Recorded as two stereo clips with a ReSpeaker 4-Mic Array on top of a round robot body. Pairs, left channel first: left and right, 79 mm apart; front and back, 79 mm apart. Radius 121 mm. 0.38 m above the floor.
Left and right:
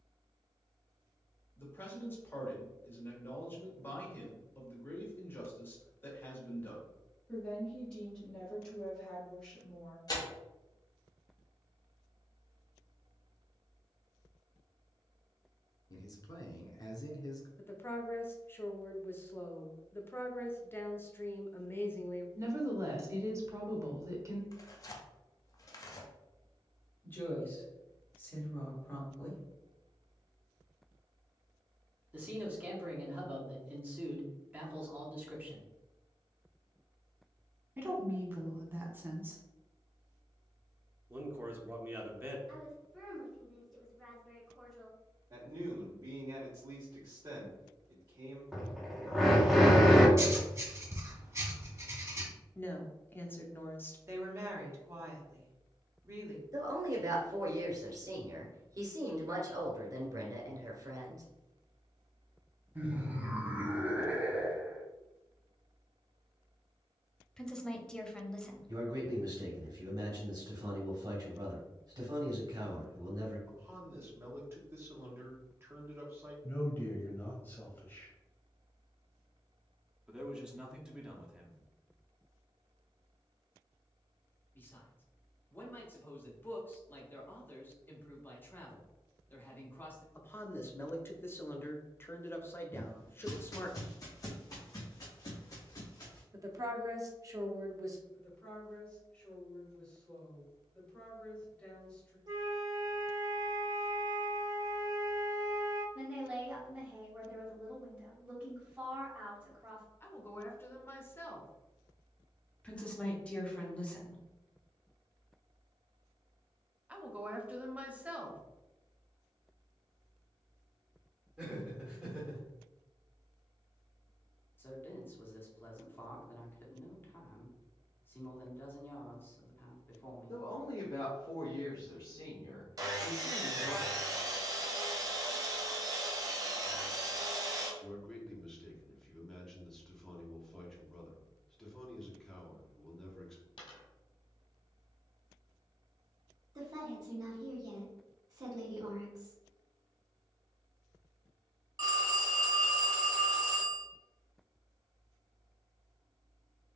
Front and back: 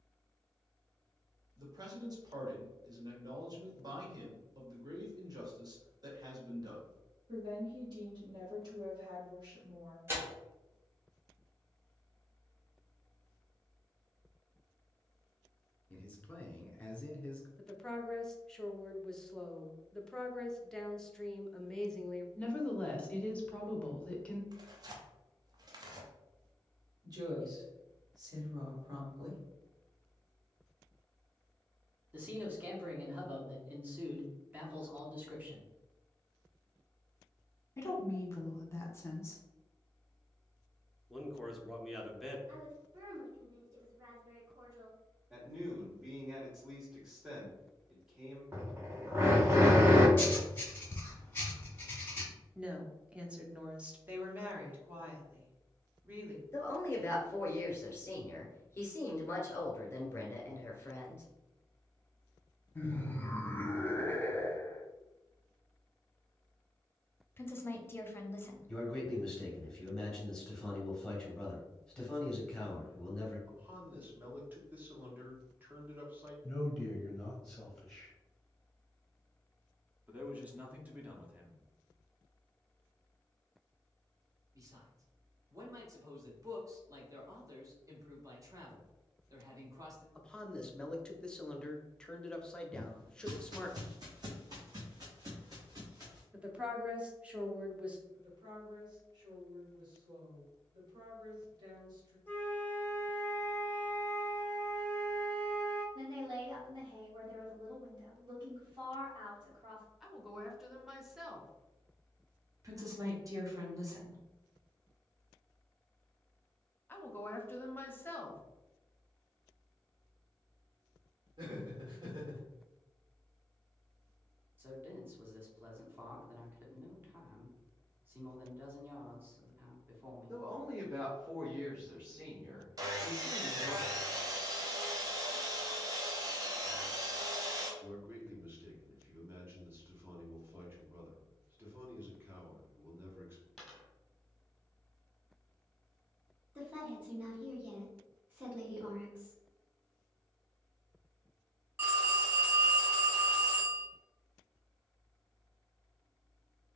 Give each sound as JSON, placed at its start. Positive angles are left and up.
{"t": 1.6, "sound": "a man speaking", "azimuth_deg": 150, "distance_m": 1.5}
{"t": 7.3, "sound": "a woman speaking", "azimuth_deg": 160, "distance_m": 1.6}
{"t": 10.1, "sound": "tearing paper", "azimuth_deg": 120, "distance_m": 1.5}
{"t": 15.9, "sound": "a man speaking", "azimuth_deg": 70, "distance_m": 1.2}
{"t": 17.6, "sound": "a woman speaking", "azimuth_deg": 75, "distance_m": 0.8}
{"t": 22.4, "sound": "a woman speaking", "azimuth_deg": -65, "distance_m": 0.9}
{"t": 24.5, "sound": "tearing paper", "azimuth_deg": 140, "distance_m": 0.5}
{"t": 27.0, "sound": "a woman speaking", "azimuth_deg": 150, "distance_m": 1.9}
{"t": 32.1, "sound": "a man speaking", "azimuth_deg": -135, "distance_m": 1.4}
{"t": 37.8, "sound": "a woman speaking", "azimuth_deg": -40, "distance_m": 1.1}
{"t": 41.1, "sound": "a man speaking", "azimuth_deg": -90, "distance_m": 0.9}
{"t": 42.5, "sound": "a woman speaking", "azimuth_deg": 180, "distance_m": 1.7}
{"t": 45.3, "sound": "a man speaking", "azimuth_deg": -115, "distance_m": 1.5}
{"t": 48.5, "sound": "a drill", "azimuth_deg": -175, "distance_m": 1.2}
{"t": 50.2, "sound": "writing", "azimuth_deg": -60, "distance_m": 1.5}
{"t": 52.5, "sound": "a woman speaking", "azimuth_deg": 120, "distance_m": 0.9}
{"t": 54.1, "sound": "a woman speaking", "azimuth_deg": -125, "distance_m": 1.4}
{"t": 56.5, "sound": "a woman speaking", "azimuth_deg": -60, "distance_m": 1.6}
{"t": 62.8, "sound": "laughter", "azimuth_deg": -40, "distance_m": 1.2}
{"t": 67.4, "sound": "a woman speaking", "azimuth_deg": 20, "distance_m": 0.8}
{"t": 68.7, "sound": "a man speaking", "azimuth_deg": -80, "distance_m": 1.8}
{"t": 73.5, "sound": "a man speaking", "azimuth_deg": -130, "distance_m": 1.5}
{"t": 76.4, "sound": "a man speaking", "azimuth_deg": 75, "distance_m": 1.3}
{"t": 80.1, "sound": "a man speaking", "azimuth_deg": -150, "distance_m": 1.1}
{"t": 84.5, "sound": "a man speaking", "azimuth_deg": 150, "distance_m": 1.4}
{"t": 90.2, "sound": "a man speaking", "azimuth_deg": 70, "distance_m": 0.9}
{"t": 92.7, "sound": "footsteps", "azimuth_deg": 140, "distance_m": 0.6}
{"t": 96.3, "sound": "a woman speaking", "azimuth_deg": -110, "distance_m": 1.0}
{"t": 98.1, "sound": "a woman speaking", "azimuth_deg": 160, "distance_m": 2.0}
{"t": 102.3, "sound": "a flute", "azimuth_deg": -65, "distance_m": 0.9}
{"t": 106.0, "sound": "a woman speaking", "azimuth_deg": -155, "distance_m": 1.7}
{"t": 110.0, "sound": "a woman speaking", "azimuth_deg": 95, "distance_m": 1.1}
{"t": 112.6, "sound": "a woman speaking", "azimuth_deg": 160, "distance_m": 1.0}
{"t": 116.9, "sound": "a woman speaking", "azimuth_deg": -35, "distance_m": 0.9}
{"t": 121.4, "sound": "laughter", "azimuth_deg": -165, "distance_m": 1.7}
{"t": 124.6, "sound": "a man speaking", "azimuth_deg": 135, "distance_m": 1.3}
{"t": 130.3, "sound": "a woman speaking", "azimuth_deg": 110, "distance_m": 1.3}
{"t": 132.8, "sound": "sawing", "azimuth_deg": -135, "distance_m": 0.6}
{"t": 137.8, "sound": "a man speaking", "azimuth_deg": 170, "distance_m": 1.4}
{"t": 143.6, "sound": "a dropped coin", "azimuth_deg": 90, "distance_m": 1.4}
{"t": 146.6, "sound": "a woman speaking", "azimuth_deg": -115, "distance_m": 1.3}
{"t": 151.8, "sound": "a phone ringing", "azimuth_deg": -115, "distance_m": 2.0}